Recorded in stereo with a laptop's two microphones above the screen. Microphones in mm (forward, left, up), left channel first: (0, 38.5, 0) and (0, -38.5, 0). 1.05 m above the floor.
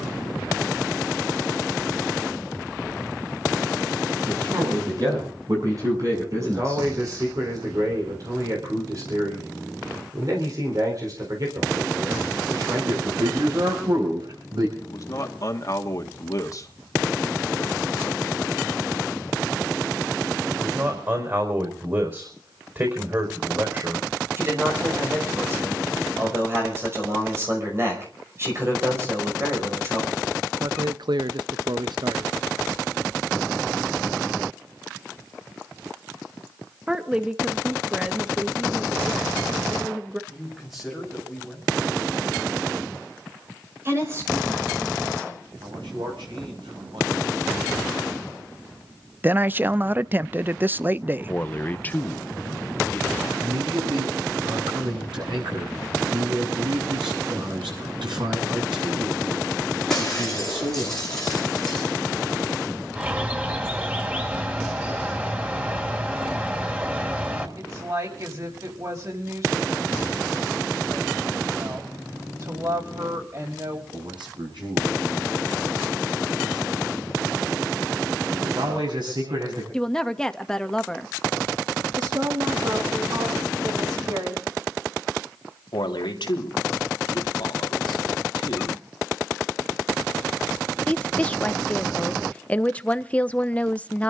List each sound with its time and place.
4.2 s a man speaking: 55° right (ahead or behind), 9 m; by 6.8 s 35° right (ahead or behind), 8 m
6.3 s a man speaking: 50° right (ahead or behind), 4 m
12.8 s a man speaking: 70° right (ahead or behind), 6.5 m
14.8 s a man speaking: 45° left (ahead or behind), 1.8 m
20.5 s a man speaking: 35° right (ahead or behind), 4.5 m
24.4 s a man speaking: 35° right (ahead or behind), 5.5 m
30.6 s a man speaking: 65° right (ahead or behind), 0.7 m
36.9 s a woman speaking: 10° right (ahead or behind), 0.8 m
40.3 s a man speaking: 5° right (ahead or behind), 6 m
43.9 s a woman speaking: 30° right (ahead or behind), 5 m
45.6 s a man speaking: 85° right, 6 m
49.2 s a man speaking: 25° right (ahead or behind), 0.5 m
51.3 s a man speaking: 20° left (ahead or behind), 0.7 m
53.4 s a man speaking: 85° right, 9.5 m
59.9 s breaking glass: 5° left (ahead or behind), 5 m
63.0 s a bird: 20° right (ahead or behind), 3 m
67.6 s a woman speaking: 50° right (ahead or behind), 6 m
73.9 s a man speaking: 80° right, 9 m
78.3 s a man speaking: 70° right (ahead or behind), 8 m
79.7 s a woman speaking: 5° left (ahead or behind), 1.3 m
82.0 s a woman speaking: 60° right (ahead or behind), 9 m
85.7 s a man speaking: 75° left (ahead or behind), 3 m
90.9 s a woman speaking: 15° left (ahead or behind), 0.8 m